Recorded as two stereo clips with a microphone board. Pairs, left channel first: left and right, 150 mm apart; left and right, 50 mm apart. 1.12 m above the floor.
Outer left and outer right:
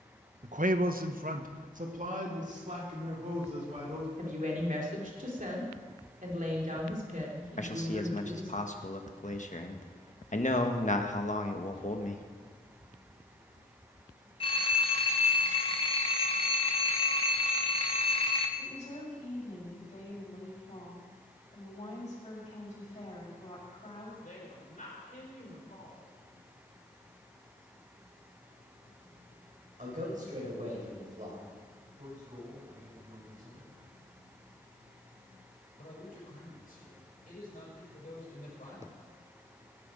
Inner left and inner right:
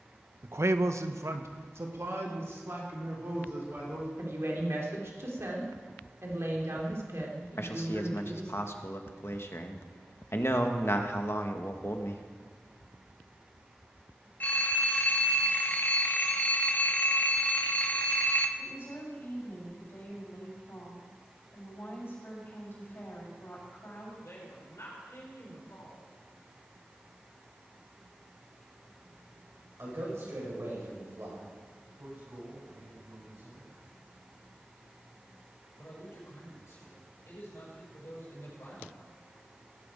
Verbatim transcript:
The Quabos in front, supplied with slapping their hoses while those... Have you any message to send? And laying down his pen, I shall see as much as possible of the glacier. I know not how long it will hold me. It was early evening the day of the late fall, and the Winesburg County Fair brought crowds. They were not in uniform. I'll go straight away from the fly. For school. But I wish it could. It is not fit for those who make violence.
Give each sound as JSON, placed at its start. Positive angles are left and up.
{"t": 0.4, "sound": "a man speaking", "side_deg": -50, "distance_m": 0.7}
{"t": 4.2, "sound": "a woman speaking", "side_deg": -60, "distance_m": 2.5}
{"t": 7.6, "sound": "a man speaking", "side_deg": 55, "distance_m": 1.3}
{"t": 14.4, "sound": "a phone ringing", "side_deg": 35, "distance_m": 1.0}
{"t": 18.6, "sound": "a woman speaking", "side_deg": 50, "distance_m": 6.5}
{"t": 24.2, "sound": "a woman speaking", "side_deg": 60, "distance_m": 5.0}
{"t": 29.8, "sound": "a man speaking", "side_deg": -60, "distance_m": 5.5}
{"t": 32.0, "sound": "a man speaking", "side_deg": -60, "distance_m": 7.0}
{"t": 35.8, "sound": "a man speaking", "side_deg": 70, "distance_m": 6.0}